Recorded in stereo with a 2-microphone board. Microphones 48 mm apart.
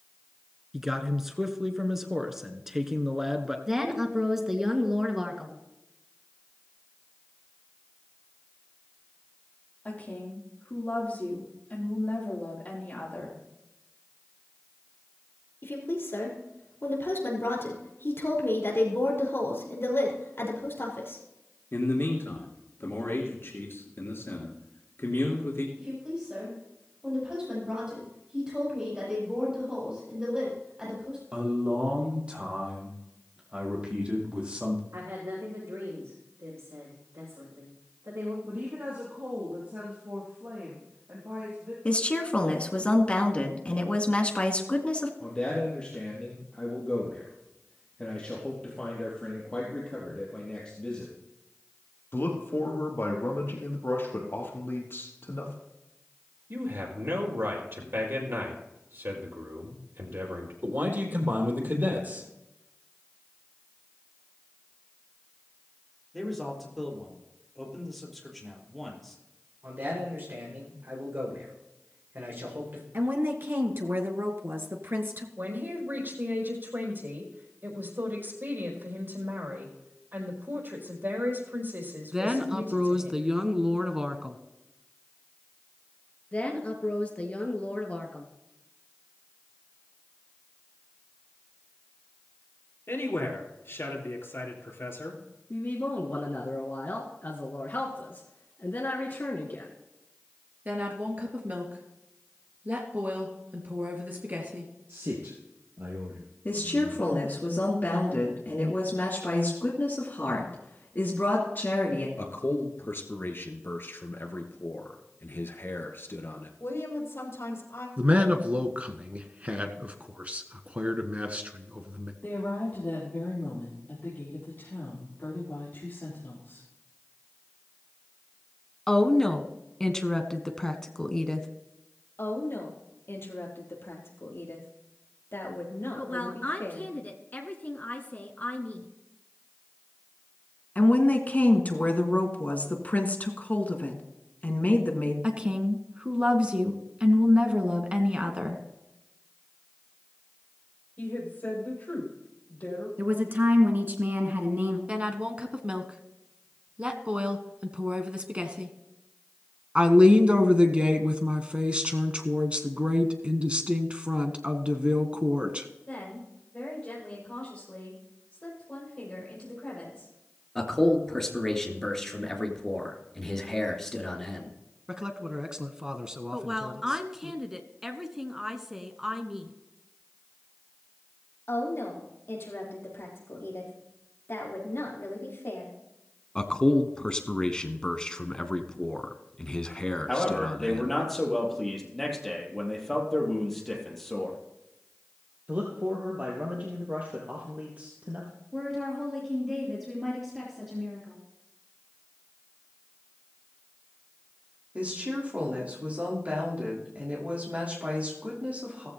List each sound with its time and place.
0.7 s a man speaking: 5° right (ahead or behind), 1.5 m
3.7 s a woman speaking: 5° right (ahead or behind), 2 m
9.8 s a woman speaking: 30° left (ahead or behind), 5 m
15.6 s a woman speaking: 55° left (ahead or behind), 4.5 m
21.7 s a man speaking: 60° left (ahead or behind), 3 m
25.8 s a woman speaking: 15° right (ahead or behind), 7 m
31.3 s a man speaking: 25° right (ahead or behind), 5 m
34.9 s a woman speaking: 75° right (ahead or behind), 8.5 m
38.4 s a woman speaking: 40° right (ahead or behind), 4 m
41.9 s a woman speaking: 25° left (ahead or behind), 2.0 m
45.2 s a man speaking: 20° left (ahead or behind), 3.5 m
52.1 s a man speaking: 55° left (ahead or behind), 3.5 m
56.5 s a man speaking: 55° right (ahead or behind), 4.5 m
60.6 s a man speaking: 45° right (ahead or behind), 4 m
66.1 s a man speaking: centre (ahead or behind), 4.5 m
69.6 s a man speaking: 50° right (ahead or behind), 7.5 m
72.9 s a woman speaking: 55° right (ahead or behind), 2 m
75.4 s a man speaking: 50° right (ahead or behind), 4.5 m
82.1 s a woman speaking: 10° right (ahead or behind), 1.3 m
86.3 s a woman speaking: 30° left (ahead or behind), 2.5 m
92.9 s a man speaking: 60° left (ahead or behind), 3.5 m
95.5 s a man speaking: 50° left (ahead or behind), 1.9 m
100.7 s a woman speaking: 40° right (ahead or behind), 2.5 m
104.9 s a man speaking: 70° right (ahead or behind), 3 m
106.5 s a woman speaking: 50° left (ahead or behind), 2.5 m
112.2 s a man speaking: 55° left (ahead or behind), 2 m
116.6 s a woman speaking: 75° left (ahead or behind), 4.5 m
118.0 s a man speaking: 30° right (ahead or behind), 1.6 m
122.2 s a woman speaking: 40° left (ahead or behind), 4.5 m
128.9 s a woman speaking: 10° left (ahead or behind), 1.2 m
132.2 s a woman speaking: 60° left (ahead or behind), 4 m
136.0 s a woman speaking: 40° left (ahead or behind), 1.5 m
140.8 s a woman speaking: 35° left (ahead or behind), 1.8 m
145.2 s a woman speaking: 25° right (ahead or behind), 1.6 m
151.0 s a woman speaking: 35° left (ahead or behind), 6.5 m
153.0 s a woman speaking: 45° right (ahead or behind), 2 m
154.9 s a woman speaking: 25° right (ahead or behind), 1.3 m
159.8 s a woman speaking: 25° right (ahead or behind), 1.4 m
165.9 s a woman speaking: 25° left (ahead or behind), 6 m
170.6 s a man speaking: 10° left (ahead or behind), 2.5 m
174.9 s a man speaking: 15° right (ahead or behind), 1.4 m
176.3 s a woman speaking: 10° right (ahead or behind), 1.3 m
181.5 s a woman speaking: 60° left (ahead or behind), 5 m
186.3 s a man speaking: 20° left (ahead or behind), 1.0 m
190.1 s a man speaking: 5° left (ahead or behind), 3.5 m
195.5 s a man speaking: 35° right (ahead or behind), 3 m
198.5 s a woman speaking: 5° right (ahead or behind), 3.5 m
204.8 s a woman speaking: 30° right (ahead or behind), 5.5 m